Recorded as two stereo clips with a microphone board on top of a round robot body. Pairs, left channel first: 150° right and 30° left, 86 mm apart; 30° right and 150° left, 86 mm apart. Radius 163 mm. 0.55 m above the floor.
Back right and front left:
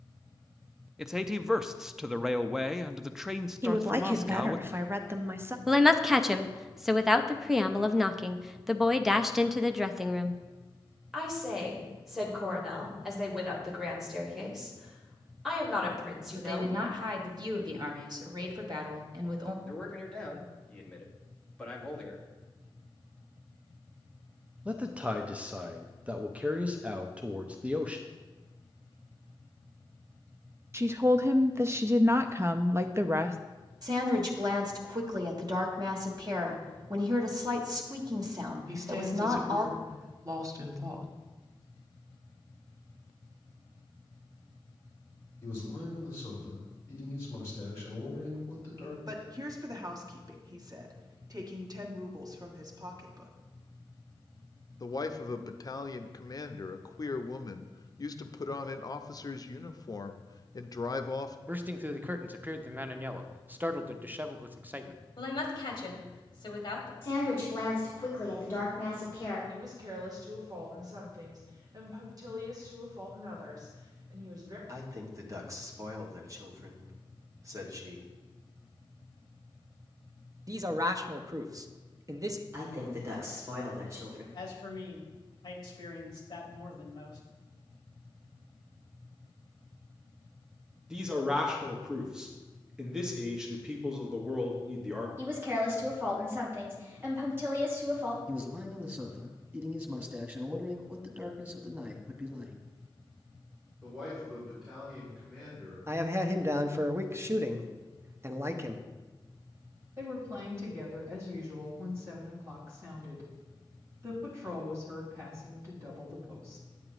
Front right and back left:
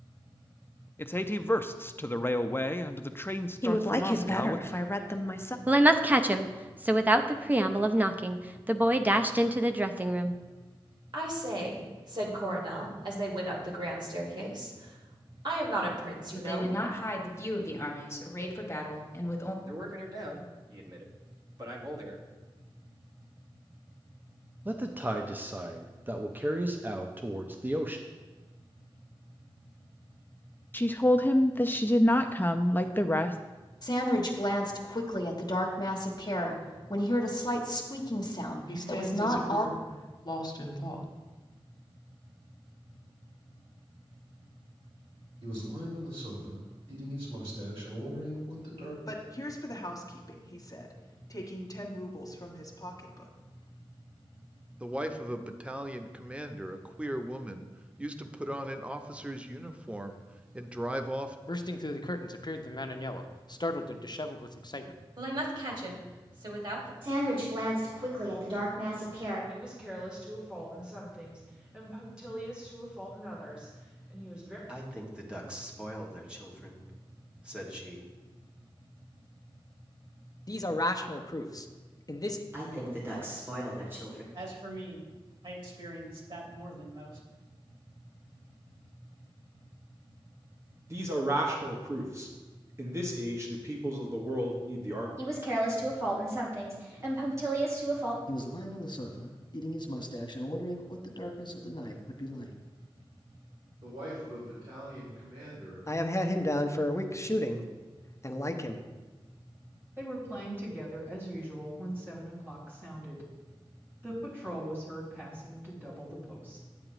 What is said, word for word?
It's eighty versts to the railway, and the train starts for Moscow. You would like it better if I read them myself. Well, I must catch him. So without the preamble of knocking, the boy dashed into the dressing room. I say, said Coronel, as they went up the grand staircase, I am not a prince, you know. They did not hide the view of the armies arrayed for battle, and with only... They're working her down, he admitted, but I'm holding her. Let the tide decide. That will carry us out towards the ocean. She told him that she did not come like the rest. Sandridge glanced quickly at the dark mass and pair when he heard a slight squeaking sound. He stands was not as it were, all... lost in thought. He was lying on the sofa, eating his mustache and wondering what the dark... But here's for the housekeeping, he said, taking ten rubles from his pocketbook. The wife of a battalion commander, a queer woman, used to put on an officer's uniform and drive off. Bursting through the curtains appeared the man in yellow, startled and disheveled with excitement. Well, I must catch him. So without the... Sandridge glanced quickly at the dark mass of pair. He was careless to a fault in some things, and punctilious to a fault in others. And he was very... I think the ducks spoil their children, said she. These are rational proofs. In this... I think the ducks spoil their children. As for me, I experienced that more than most. These are rational proofs. In this age, the peoples of the world need the art. He was careless to a fault in some things, and punctilious to a fault. He was lying on the sofa, eating his mustache and wondering what the darkness of the night would be like. The wife of a battalion commander... I have had him down for a week's shooting, and like him. They were playing together as usual when seven o'clock sounded. The patrol was heard passing to double the posts.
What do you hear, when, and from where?
1.0 s a man speaking: 50° right, 0.6 m
3.6 s a woman speaking: straight ahead, 0.9 m
5.7 s a woman speaking: 110° left, 0.7 m
11.1 s a woman speaking: 115° left, 2 m
16.3 s a woman speaking: 25° left, 1.8 m
19.6 s a man speaking: 135° left, 1.7 m
24.6 s a man speaking: 95° left, 0.7 m
30.7 s a woman speaking: 15° left, 0.6 m
33.8 s a woman speaking: straight ahead, 1.3 m
38.7 s a woman speaking: 10° right, 1.5 m
45.4 s a man speaking: 150° left, 4.5 m
49.1 s a woman speaking: 5° left, 1.6 m
54.8 s a man speaking: 140° right, 0.8 m
61.5 s a man speaking: 35° right, 0.9 m
65.2 s a woman speaking: straight behind, 2 m
67.0 s a woman speaking: 150° left, 3 m
69.5 s a woman speaking: 70° left, 1.9 m
74.7 s a man speaking: 75° left, 1.8 m
80.5 s a man speaking: straight ahead, 0.8 m
82.5 s a man speaking: 85° left, 2.5 m
84.3 s a man speaking: 170° left, 3 m
90.9 s a man speaking: 110° left, 1.4 m
95.2 s a woman speaking: 95° left, 3 m
98.3 s a man speaking: 35° right, 1.6 m
103.8 s a man speaking: 120° left, 3 m
105.9 s a man speaking: 5° right, 1.0 m
110.0 s a woman speaking: 85° left, 3.5 m